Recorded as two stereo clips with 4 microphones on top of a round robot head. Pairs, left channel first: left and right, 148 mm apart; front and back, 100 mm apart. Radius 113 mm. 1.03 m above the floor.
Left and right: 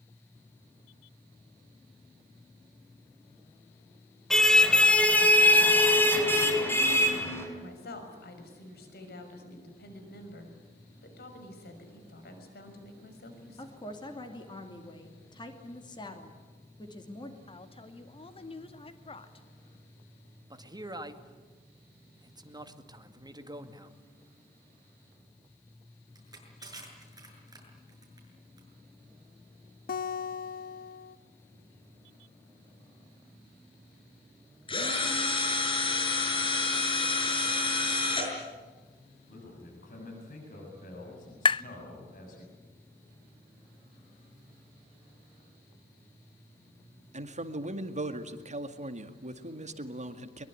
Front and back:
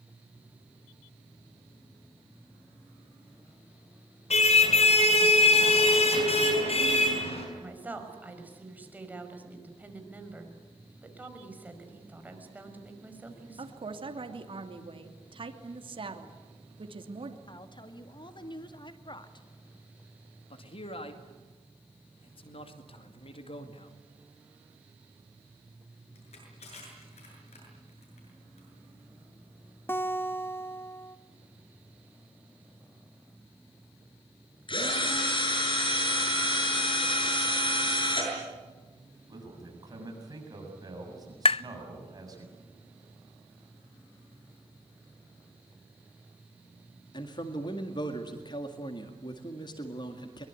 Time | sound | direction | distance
4.3 | a car horn | 5° left | 2.5 m
7.5 | a woman speaking | 105° left | 6 m
13.6 | a woman speaking | 155° left | 3 m
17.5 | a woman speaking | 40° left | 2 m
20.5 | a man speaking | 30° right | 2.5 m
26.1 | crushing | 25° right | 7 m
29.9 | a guitar | 70° left | 0.9 m
34.7 | a drill | 35° left | 6.5 m
39.3 | a man speaking | 130° left | 7 m
41.5 | tapping | 30° left | 0.5 m
47.1 | a man speaking | 50° right | 2 m